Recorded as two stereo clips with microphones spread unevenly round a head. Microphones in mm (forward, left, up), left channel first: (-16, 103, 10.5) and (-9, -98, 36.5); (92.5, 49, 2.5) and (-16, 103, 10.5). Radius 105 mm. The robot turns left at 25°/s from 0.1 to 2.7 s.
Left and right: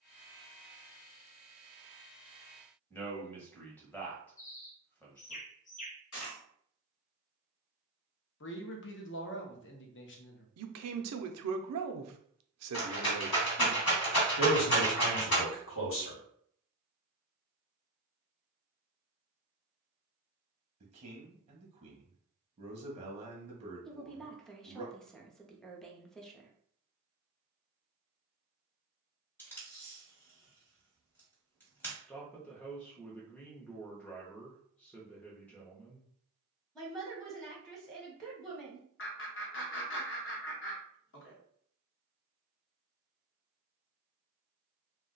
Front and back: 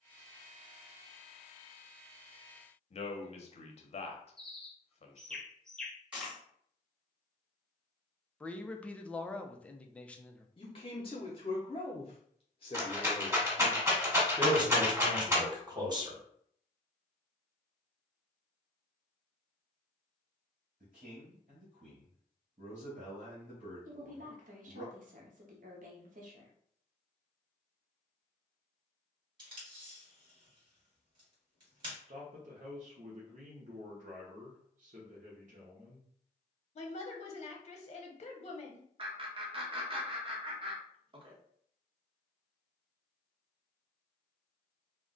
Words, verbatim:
No mystery to that, essentially. Free, repeated Laura with indignation in her voice. You came to it through a grove, said the other. There was no time to look closer. The king and the queen, Rosabella and the bird boy... He will be back very shortly, Ro sir, said the urbane fisher. Stop at the house with a green door, driver, said the heavy gentleman. My mother was an actress and a good woman. Okay.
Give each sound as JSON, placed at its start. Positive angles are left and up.
{"t": 2.9, "sound": "a man speaking", "azimuth_deg": 10, "distance_m": 0.9}
{"t": 4.4, "sound": "a bird", "azimuth_deg": 55, "distance_m": 0.6}
{"t": 6.1, "sound": "a dropped coin", "azimuth_deg": 80, "distance_m": 1.5}
{"t": 8.4, "sound": "a man speaking", "azimuth_deg": 55, "distance_m": 0.6}
{"t": 10.6, "sound": "a man speaking", "azimuth_deg": -95, "distance_m": 0.5}
{"t": 12.7, "sound": "a rattle", "azimuth_deg": 90, "distance_m": 1.7}
{"t": 14.4, "sound": "a man speaking", "azimuth_deg": 95, "distance_m": 1.3}
{"t": 20.8, "sound": "a man speaking", "azimuth_deg": -155, "distance_m": 0.8}
{"t": 23.9, "sound": "a woman speaking", "azimuth_deg": 175, "distance_m": 0.6}
{"t": 29.4, "sound": "tape being pulled", "azimuth_deg": 180, "distance_m": 1.3}
{"t": 31.9, "sound": "a man speaking", "azimuth_deg": 180, "distance_m": 0.7}
{"t": 36.8, "sound": "a woman speaking", "azimuth_deg": 5, "distance_m": 0.9}
{"t": 39.0, "sound": "laughter", "azimuth_deg": 105, "distance_m": 0.9}